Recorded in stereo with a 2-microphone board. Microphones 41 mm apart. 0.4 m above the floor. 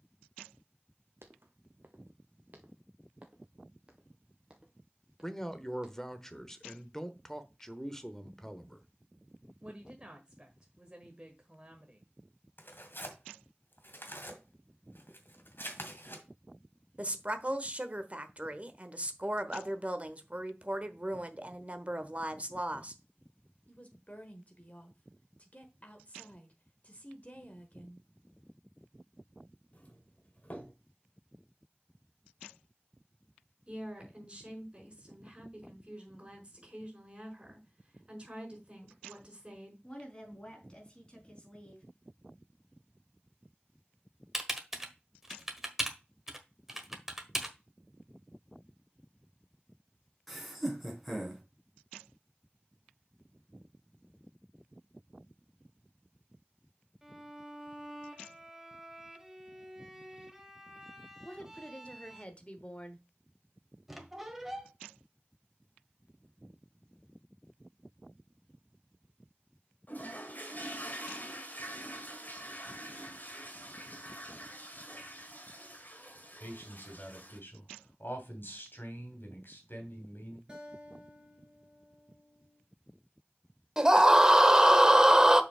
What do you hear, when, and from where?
1.2 s footsteps: 65° right (ahead or behind), 1.1 m; by 6.1 s 15° right (ahead or behind), 3.5 m
5.2 s a man speaking: 10° left (ahead or behind), 1.0 m
9.6 s a woman speaking: 25° right (ahead or behind), 1.3 m
12.6 s tearing paper: 55° left (ahead or behind), 1.9 m
17.0 s a woman speaking: 35° right (ahead or behind), 1.1 m
23.7 s a woman speaking: 40° left (ahead or behind), 1.2 m
29.7 s a doorbell: 35° left (ahead or behind), 2 m
33.7 s a woman speaking: 25° right (ahead or behind), 4.5 m
39.8 s a woman speaking: 20° left (ahead or behind), 4.5 m
44.3 s typing on a keyboard: 5° right (ahead or behind), 1.4 m
50.3 s laughter: 5° right (ahead or behind), 3.5 m
57.0 s a violin: 10° right (ahead or behind), 1.2 m
61.2 s a woman speaking: 30° left (ahead or behind), 1.3 m
63.9 s a squeak: 5° right (ahead or behind), 1.4 m
69.9 s a toilet flushing: 45° left (ahead or behind), 1.7 m
76.4 s a man speaking: 55° left (ahead or behind), 3 m
80.5 s a guitar: 25° right (ahead or behind), 3 m
83.8 s a scream: 10° right (ahead or behind), 1.0 m